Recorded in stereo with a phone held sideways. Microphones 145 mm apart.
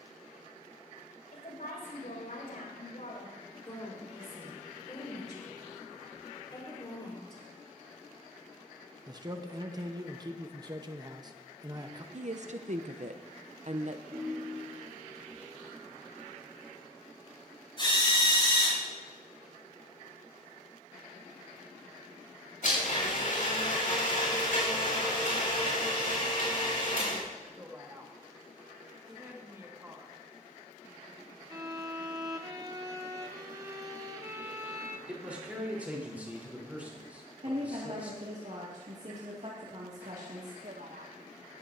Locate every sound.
1.3 s a woman speaking: 75° left (ahead or behind), 5.5 m
3.6 s a woman speaking: 30° left (ahead or behind), 4.5 m
9.1 s a man speaking: 30° right (ahead or behind), 0.8 m
12.1 s a woman speaking: 55° right (ahead or behind), 0.6 m
14.1 s a ringtone: 25° right (ahead or behind), 3.5 m
17.8 s a drill: 35° left (ahead or behind), 7 m
22.6 s a blender: 70° left (ahead or behind), 7 m
27.6 s a woman speaking: 20° right (ahead or behind), 1.7 m
31.5 s a violin: 25° right (ahead or behind), 1.1 m
35.1 s a man speaking: 10° right (ahead or behind), 3.5 m
37.4 s a woman speaking: 55° right (ahead or behind), 1.9 m
40.6 s a woman speaking: 65° right (ahead or behind), 1.2 m